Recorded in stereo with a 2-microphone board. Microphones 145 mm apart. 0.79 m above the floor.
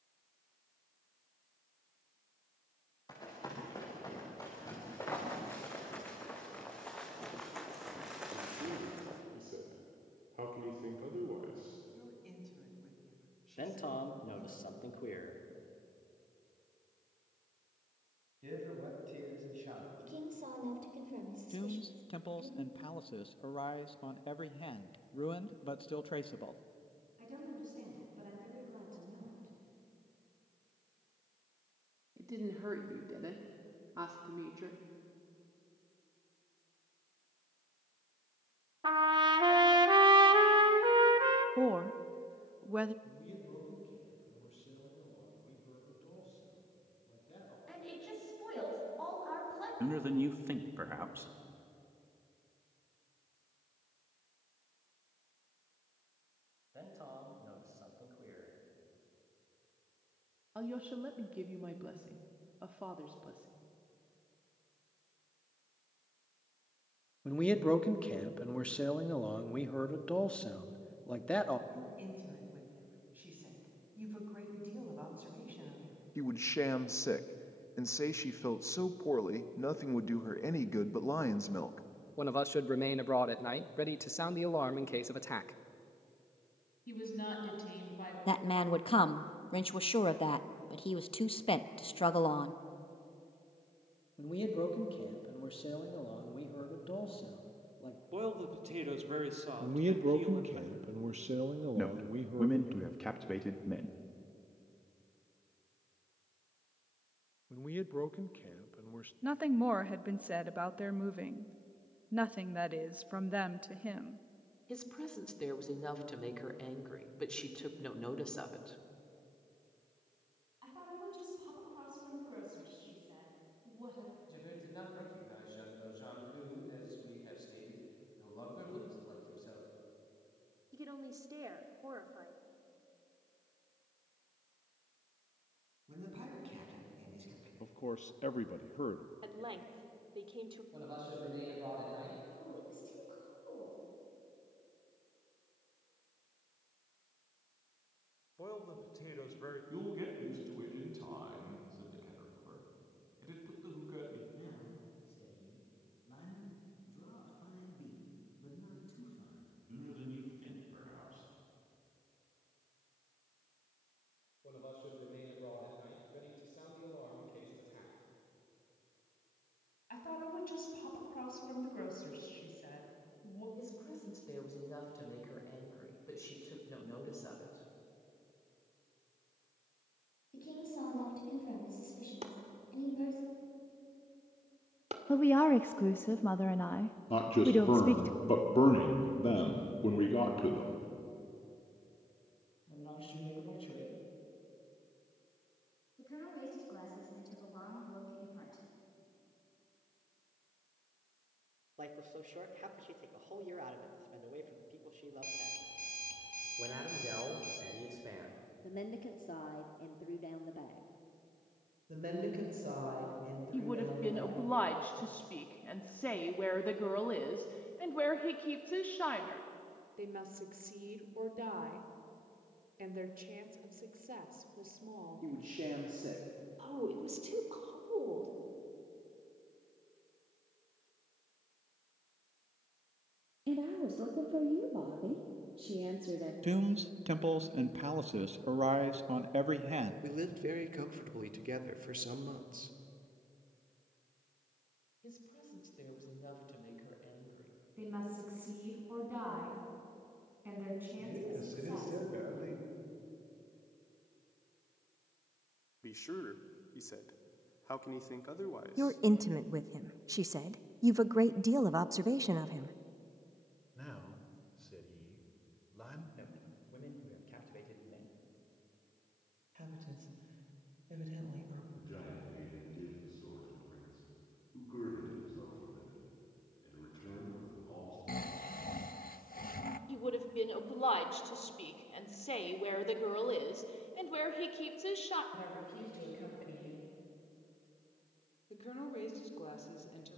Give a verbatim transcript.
I see, he said. How can you think otherwise? "You're into it with him," she Then said. Tom noticed something queer. The king saw enough to confirm his Tombs, suspicions. temples, and palaces arise on every hand, ruined but still traceable. I don't understand it, but I'm very glad to know it. It didn't hurt you, did it? Asked Dimitri. Or whether And it just spoils all our pleasure. Sooner than you think, perhaps. Then Tom noticed something queer. Alyosha, let me give you my blessing, a father's blessing. When we had broken camp and were sailing along, we heard a dull sound, like that of "You're into it with him," she said. "You've a great deal of observation of him." He would sham sick and say she felt so poorly nothing would do her any good but lion's milk. One of us should remain abroad at night, ready to sound the alarm in case of attack. He was not detained by That man would come. Wrench was sure of that, but he was too spent to struggle on. When we had broken camp and were sailing along, we heard a dull sound, like Boil the potatoes very soft. When we had broken camp and were sailing along, Note, we heard women who have captivated men. When we had broken camp and were Nothing more had been said about their moving. Nothing, that is, from them to him. His presence there was enough to make her angry, but she took no notice of it. I thought I would just pop across from the grocery, she said. What a Javert did not recognize Jean Valjean, who, as we have stated, no longer looked like himself. He could only stare, horrified. When the pirate captain and his companion Of course, everybody heard her. At length, they came to One of us should remain abroad at night. Oh, it was too cold. Boil the potatoes very You'll get used to it in time, said the caterpillar. It had put the hookah in Now, said he, Lyman, draw a fine bead, but not too fine. Sooner than you think, perhaps. One of us should remain abroad at night, ready to sound the alarm in case of attack. I thought I would just pop across from the grocer's, she said. What His presence there was enough to make her angry, but she took no notice of it. The king saw enough to confirm his suspicions, and he burst. But we are exclusive, Mother and I. Not just we don't firm, speak to but burning them when we got to them. The colonel raised his glasses and took a long look in front. Life was so short, how could she take a whole year out of it to spend away from the people she loved best? When Adam delved, Fanny expand. The mendicant sighed and threw down the bag. The mendicant sighed and threw He would have been obliged to speak and say where the girl is and where he keeps his shiner. They must succeed or die, and their chance of success was small. He would sham sick. Oh, it was too cold. And I was looking for you, Bobby, she answered at Tombs, temples, and palaces arise on every hand. We lived very comfortably together for some months. His presence there was enough to make her angry. They must succeed or die, and their chance yes, of success... Yes, it is still early. Be sure, he said. How can you think otherwise? You're intimate with him, she said. You've a great deal of observation of him. Now, said he, Lyman... Note, women who have captivated men. Inhabitants evidently are... The giant made him give the sword to the prince, who girded himself with it, and returned with a paltry... He would have been obliged to speak and say where the girl is and where he keeps his shot. I refuse to accompany you. The colonel raised his glasses and took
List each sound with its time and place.
3.1 s running footsteps: 30° left (ahead or behind), 7.5 m; by 9.2 s 20° right (ahead or behind), 3.5 m
8.3 s a man speaking: 70° right (ahead or behind), 2.5 m
11.9 s a woman speaking: centre (ahead or behind), 6 m
13.6 s a man speaking: 70° left (ahead or behind), 2 m
18.4 s a man speaking: 60° right (ahead or behind), 6.5 m
20.0 s a woman speaking: 65° right (ahead or behind), 3.5 m
21.5 s a man speaking: 40° left (ahead or behind), 0.9 m
27.2 s a woman speaking: 65° right (ahead or behind), 9.5 m
32.2 s a woman speaking: 25° right (ahead or behind), 1.7 m
38.8 s a trumpet: 30° right (ahead or behind), 1.5 m
41.6 s a woman speaking: 10° right (ahead or behind), 0.7 m
43.0 s a man speaking: 50° left (ahead or behind), 8.5 m
47.7 s a woman speaking: 5° left (ahead or behind), 7 m
49.8 s a man speaking: 15° right (ahead or behind), 1.3 m
56.7 s a man speaking: 20° right (ahead or behind), 5 m
60.5 s a woman speaking: 10° right (ahead or behind), 1.3 m
67.2 s a man speaking: 10° left (ahead or behind), 1.0 m
71.7 s a woman speaking: 10° right (ahead or behind), 6 m
76.2 s a man speaking: 20° left (ahead or behind), 0.9 m
82.2 s a man speaking: 20° left (ahead or behind), 0.7 m
86.9 s a woman speaking: 85° left, 5.5 m
88.3 s a woman speaking: 40° left (ahead or behind), 0.8 m
94.2 s a man speaking: 40° left (ahead or behind), 1.7 m
98.1 s a man speaking: 50° right (ahead or behind), 2 m
99.6 s a man speaking: 50° right (ahead or behind), 0.8 m
101.8 s a man speaking: 5° left (ahead or behind), 1.0 m
107.5 s a man speaking: 15° left (ahead or behind), 0.6 m
109.2 s a woman speaking: 10° right (ahead or behind), 0.6 m
114.7 s a woman speaking: 5° left (ahead or behind), 2 m
120.6 s a woman speaking: 30° right (ahead or behind), 7 m
124.3 s a man speaking: 30° left (ahead or behind), 6.5 m
130.7 s a woman speaking: 25° right (ahead or behind), 1.9 m
135.9 s a man speaking: 45° right (ahead or behind), 7 m
137.6 s a man speaking: 55° left (ahead or behind), 0.7 m
139.2 s a woman speaking: 35° right (ahead or behind), 1.9 m
140.7 s a man speaking: 30° right (ahead or behind), 6.5 m
142.3 s a woman speaking: 70° left (ahead or behind), 8.5 m
148.4 s a man speaking: 25° left (ahead or behind), 2.5 m
149.7 s a man speaking: 25° right (ahead or behind), 6 m
154.3 s a man speaking: 45° left (ahead or behind), 7.5 m
159.7 s a man speaking: 60° right (ahead or behind), 7 m
164.4 s a man speaking: 70° left (ahead or behind), 3.5 m
169.9 s a woman speaking: 85° left, 5.5 m
173.6 s a woman speaking: 20° left (ahead or behind), 4 m
180.3 s a woman speaking: 75° left (ahead or behind), 6.5 m
182.2 s chopping: 50° right (ahead or behind), 2 m
185.1 s a woman speaking: 15° left (ahead or behind), 0.6 m
187.1 s a man speaking: 40° left (ahead or behind), 1.7 m
192.7 s a man speaking: 40° left (ahead or behind), 5.5 m
196.0 s a woman speaking: 30° left (ahead or behind), 9 m
201.8 s a man speaking: 60° right (ahead or behind), 2.5 m
205.1 s an alarm clock: 70° right (ahead or behind), 5 m
206.6 s a man speaking: 25° right (ahead or behind), 2.5 m
208.6 s a woman speaking: 65° left (ahead or behind), 1.2 m
211.9 s a woman speaking: 75° right (ahead or behind), 4 m
213.5 s a woman speaking: 10° left (ahead or behind), 1.2 m
220.0 s a woman speaking: 75° right (ahead or behind), 2 m
225.2 s a man speaking: 65° right (ahead or behind), 2 m
226.6 s a woman speaking: 45° right (ahead or behind), 3 m
233.5 s a woman speaking: 40° right (ahead or behind), 1.8 m
236.4 s a man speaking: 50° right (ahead or behind), 0.9 m
240.0 s a man speaking: 70° right (ahead or behind), 1.7 m
245.0 s a woman speaking: 65° left (ahead or behind), 4 m
247.8 s a woman speaking: 15° right (ahead or behind), 7 m
251.0 s a man speaking: 70° right (ahead or behind), 5 m
255.8 s a man speaking: 20° left (ahead or behind), 1.3 m
258.8 s a woman speaking: 25° right (ahead or behind), 0.6 m
263.8 s a man speaking: centre (ahead or behind), 3 m
266.1 s a man speaking: 75° left (ahead or behind), 4 m
269.6 s a woman speaking: 65° right (ahead or behind), 4 m
271.8 s a man speaking: 30° left (ahead or behind), 10 m
278.1 s snoring: 80° left, 0.8 m
279.9 s a woman speaking: 45° left (ahead or behind), 1.9 m
285.3 s a woman speaking: 80° left, 4.5 m
288.5 s a woman speaking: 45° left (ahead or behind), 2.5 m